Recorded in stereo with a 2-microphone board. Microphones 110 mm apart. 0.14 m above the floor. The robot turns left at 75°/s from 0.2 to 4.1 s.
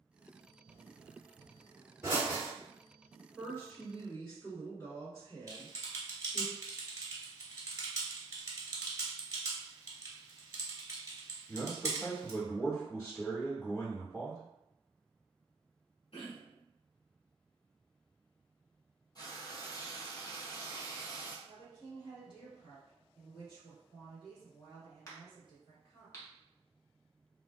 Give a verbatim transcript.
First, she released the little dog's head. That's the type of a dwarf wisteria growing in a pot? Father King had a deer park in which were quantities of wild animals of different kinds.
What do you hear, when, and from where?
0.7 s a pop: 5° left (ahead or behind), 1.8 m; by 2.5 s 20° right (ahead or behind), 1.8 m
3.4 s a woman speaking: 155° left, 1.9 m; by 6.5 s 100° left, 1.9 m
5.5 s typing on a keyboard: 30° right (ahead or behind), 0.8 m
11.5 s a man speaking: 35° left (ahead or behind), 1.9 m
16.1 s throat clearing: 60° left (ahead or behind), 1.0 m
19.1 s frying: 40° left (ahead or behind), 0.6 m
21.5 s a woman speaking: 40° left (ahead or behind), 2.0 m
25.1 s a crack: 30° left (ahead or behind), 1.0 m